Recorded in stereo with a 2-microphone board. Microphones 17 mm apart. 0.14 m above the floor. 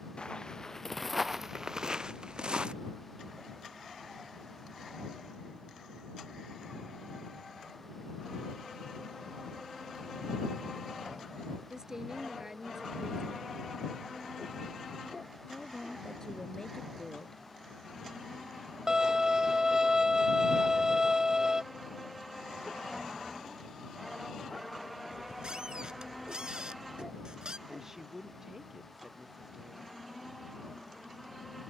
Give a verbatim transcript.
The staining the garden secretes. Hold on, but you will make it good. And she wouldn't take it, said Missus Dale.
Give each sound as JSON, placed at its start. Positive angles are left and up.
{"t": 0.2, "sound": "footsteps", "side_deg": 55}
{"t": 11.7, "sound": "a woman speaking", "side_deg": -30}
{"t": 15.5, "sound": "a woman speaking", "side_deg": 30}
{"t": 18.9, "sound": "a violin", "side_deg": -30}
{"t": 25.1, "sound": "a squeak", "side_deg": -45}
{"t": 27.7, "sound": "a woman speaking", "side_deg": -25}